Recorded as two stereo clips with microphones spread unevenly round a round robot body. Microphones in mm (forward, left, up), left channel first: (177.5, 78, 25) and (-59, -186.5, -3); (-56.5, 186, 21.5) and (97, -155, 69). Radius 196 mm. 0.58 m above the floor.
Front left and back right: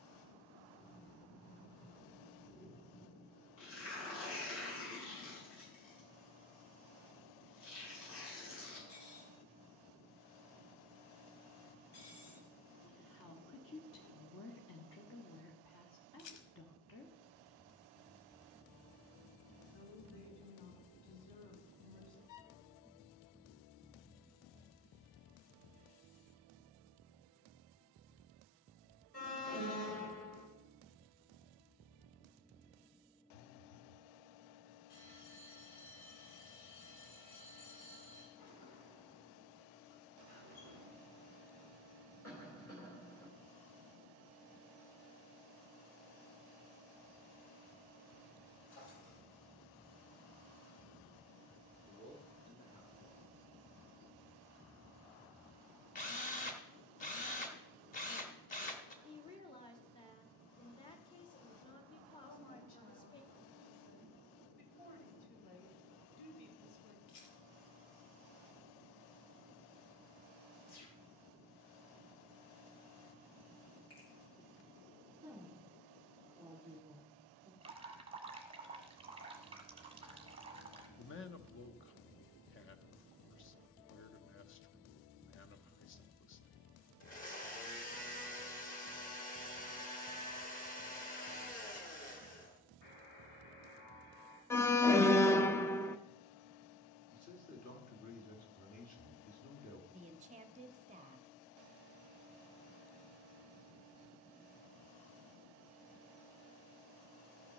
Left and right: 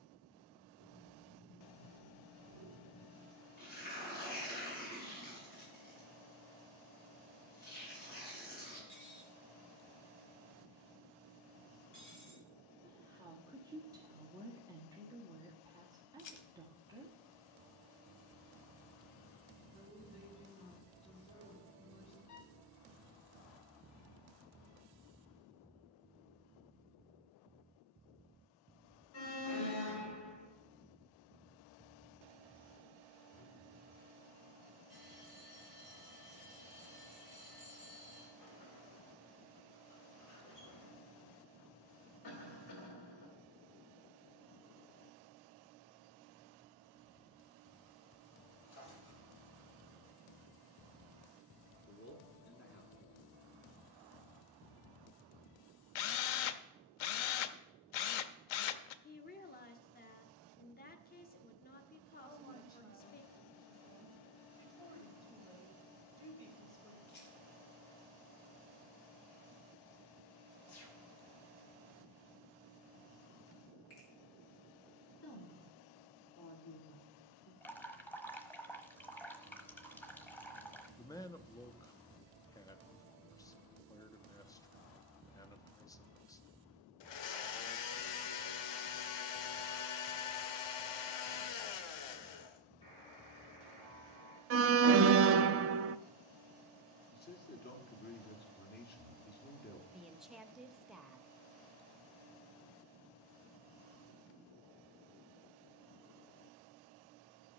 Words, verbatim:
How could you tell where enter the word past tense, doctor? I would say do not, to start with more sentence. The wolf and the cow. He realized that, in that case, it would not be possible oh, for his fate. She said, before it is too late, do be persuaded. Don't argue with me. The man of low cunning had, of course, acquired a mastery over the man of high simplicity. He says that Doctor Gray's explanation is going to help. The enchanted stab.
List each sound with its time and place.
0.8 s breathing: 15° right, 2.5 m
3.6 s tearing paper: 50° left, 7 m
8.9 s cutlery clinking: 25° left, 6.5 m
12.8 s a woman speaking: 20° left, 1.4 m
16.2 s a rattle: 75° left, 1.5 m
19.7 s a woman speaking: 45° left, 5.5 m
22.3 s a violin: 75° left, 1.1 m
29.1 s an alarm: 100° left, 3 m
33.3 s a phone buzzing: 20° left, 0.6 m
34.9 s a bell: 25° left, 7.5 m
38.4 s a sliding door: 85° left, 3.5 m
42.2 s a cough: 115° left, 2 m
48.7 s a drawer: 55° left, 6.5 m
51.9 s a man speaking: 120° left, 1.1 m
56.0 s a drill: 120° left, 0.8 m
59.0 s a woman speaking: 120° left, 1.1 m
62.2 s a woman speaking: 35° left, 3 m
67.1 s a rattle: 50° left, 4 m
70.7 s a gunshot: 70° left, 4 m
73.9 s a finger snap: 60° left, 5 m
75.2 s a woman speaking: 155° left, 1.8 m
77.6 s dripping: straight behind, 1.1 m
81.0 s a man speaking: 55° left, 0.6 m
87.0 s a blender: 120° left, 1.1 m
92.8 s a buzzer: 40° left, 5.5 m
94.5 s an alarm: 35° right, 0.6 m
97.1 s a man speaking: 105° left, 1.4 m
99.9 s a woman speaking: 165° right, 0.7 m